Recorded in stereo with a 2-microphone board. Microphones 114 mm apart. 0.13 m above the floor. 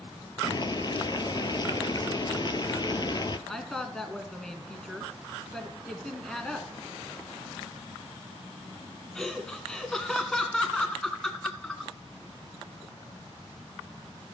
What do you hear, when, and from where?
0.4 s boiling: 40° left (ahead or behind), 0.6 m
3.5 s a woman speaking: 5° left (ahead or behind), 1.1 m
9.2 s laughter: 5° left (ahead or behind), 1.1 m